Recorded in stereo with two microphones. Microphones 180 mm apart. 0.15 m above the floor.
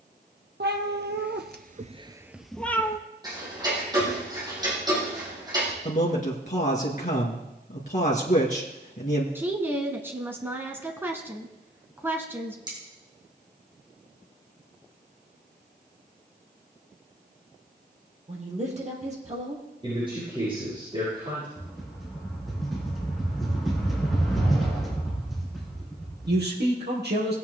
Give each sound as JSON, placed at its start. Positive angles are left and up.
{"t": 0.6, "sound": "a cat meowing", "side_deg": -70, "distance_m": 1.4}
{"t": 3.2, "sound": "ticking", "side_deg": -20, "distance_m": 4.0}
{"t": 5.8, "sound": "a man speaking", "side_deg": 45, "distance_m": 1.8}
{"t": 9.3, "sound": "a woman speaking", "side_deg": -15, "distance_m": 1.4}
{"t": 12.7, "sound": "cutlery clinking", "side_deg": -25, "distance_m": 4.0}
{"t": 18.3, "sound": "a woman speaking", "side_deg": -40, "distance_m": 3.5}
{"t": 19.8, "sound": "a man speaking", "side_deg": -30, "distance_m": 7.0}
{"t": 21.6, "sound": "a rattle", "side_deg": 0, "distance_m": 4.0}
{"t": 26.3, "sound": "a man speaking", "side_deg": -70, "distance_m": 3.5}